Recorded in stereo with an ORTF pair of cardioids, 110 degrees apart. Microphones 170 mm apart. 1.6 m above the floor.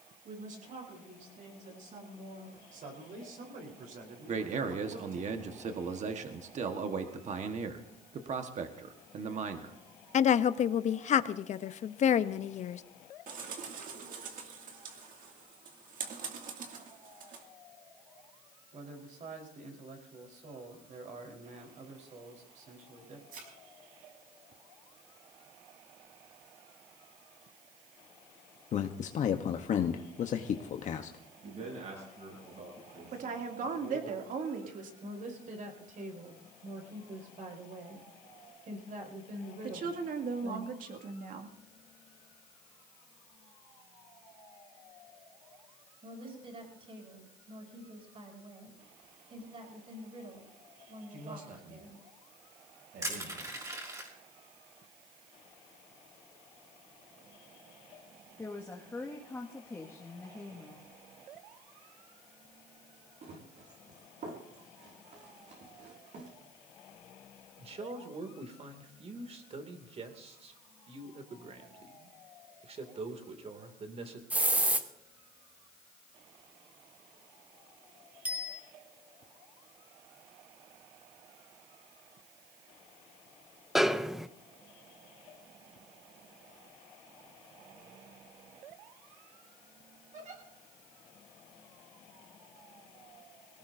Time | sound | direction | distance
0.2 | a woman speaking | 55° right | 10 m
2.7 | a man speaking | 55° right | 4 m
4.3 | a man speaking | 45° right | 1.4 m
10.1 | a woman speaking | 45° left | 0.8 m
13.3 | a bird | 60° right | 2.5 m
18.7 | a man speaking | 50° right | 4 m
23.3 | a thud | 60° right | 6 m
28.7 | a man speaking | 50° left | 1.0 m
31.4 | a man speaking | 45° right | 8.5 m
33.1 | a woman speaking | 55° right | 2.5 m
35.0 | a woman speaking | 50° right | 5.5 m
39.6 | a woman speaking | 60° right | 2.5 m
46.0 | a woman speaking | 35° right | 8.5 m
51.1 | a man speaking | 65° right | 6.5 m
53.0 | crushing | 20° right | 5.5 m
58.4 | a woman speaking | 15° left | 1.8 m
63.2 | running footsteps | 55° right | 5 m
67.6 | a man speaking | 40° right | 2.5 m
74.3 | a hiss | 10° right | 1.3 m
78.2 | a bicycle bell | 10° right | 2.5 m
83.8 | a snare drum | straight ahead | 0.6 m
90.1 | a giggle | 50° right | 8 m